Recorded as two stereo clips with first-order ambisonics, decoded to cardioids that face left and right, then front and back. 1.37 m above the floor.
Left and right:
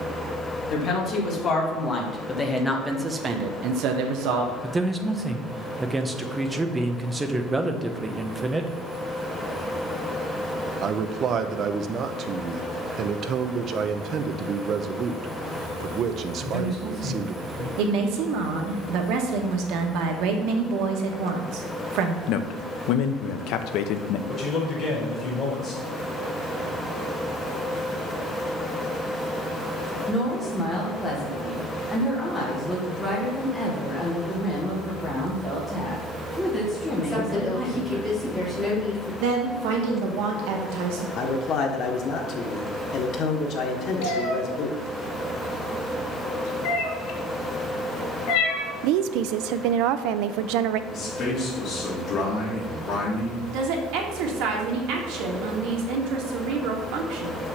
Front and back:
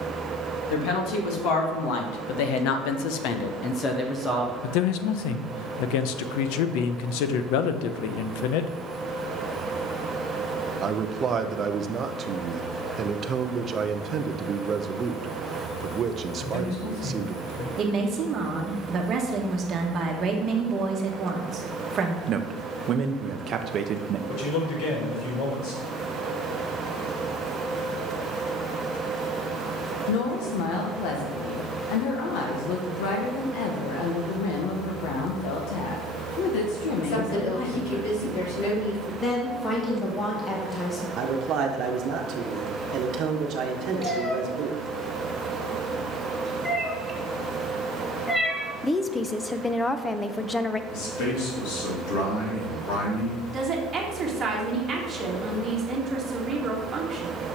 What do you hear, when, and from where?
0.7 s a woman speaking: 35° left, 2.5 m; by 4.5 s 85° right, 1.1 m
4.6 s a man speaking: 10° right, 0.7 m
10.8 s a man speaking: 130° right, 0.6 m
16.4 s a man speaking: straight ahead, 4.5 m
17.8 s a woman speaking: 120° right, 1.4 m
22.3 s a man speaking: 120° left, 0.7 m
24.3 s a man speaking: 25° left, 4.5 m
30.1 s a woman speaking: 5° left, 1.3 m
37.0 s a woman speaking: straight ahead, 3.5 m
39.2 s a woman speaking: 75° right, 1.2 m
41.2 s a man speaking: 140° left, 1.2 m
44.0 s a cat meowing: 85° left, 3 m
48.8 s a woman speaking: 80° right, 0.5 m
50.9 s a man speaking: 30° left, 3 m
53.5 s a woman speaking: 110° right, 2.0 m